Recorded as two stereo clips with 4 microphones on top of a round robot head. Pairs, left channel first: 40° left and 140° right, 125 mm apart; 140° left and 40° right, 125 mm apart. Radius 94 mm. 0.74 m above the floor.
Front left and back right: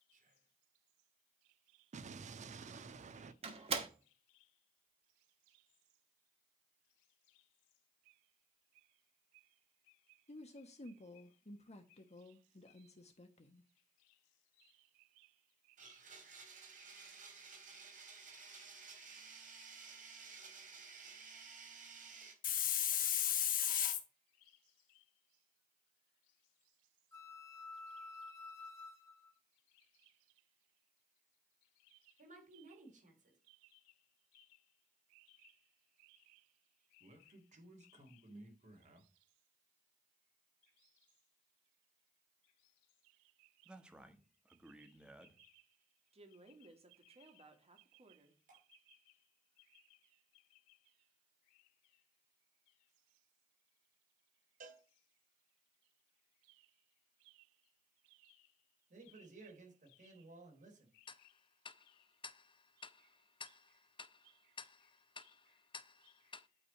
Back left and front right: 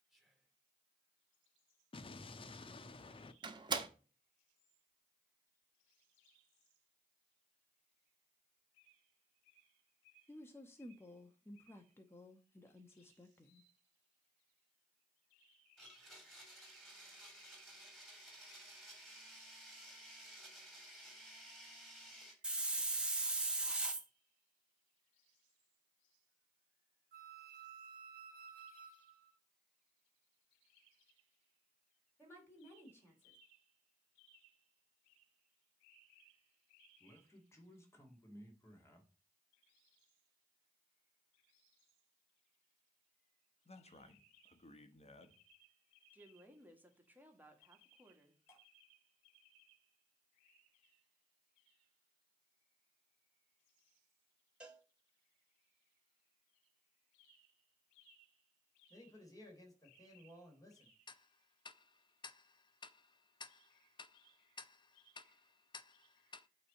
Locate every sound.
0.1 s whispering: 130° right, 2.5 m
1.9 s an explosion: 170° right, 0.6 m
3.4 s a door slam: 95° right, 1.2 m
10.3 s a woman speaking: 70° left, 0.8 m
15.8 s a blender: 135° right, 3 m
22.4 s a hiss: 40° left, 1.0 m
27.1 s a flute: 30° right, 1.2 m
32.2 s a woman speaking: 150° right, 3.5 m
37.0 s a man speaking: 155° right, 2.5 m
43.6 s a man speaking: 140° left, 1.3 m
46.1 s a woman speaking: 115° right, 1.7 m
48.5 s dripping: 155° right, 4 m
54.6 s a cowbell: 125° right, 1.8 m
58.9 s a man speaking: 160° right, 3 m
61.1 s ticking: 90° left, 0.5 m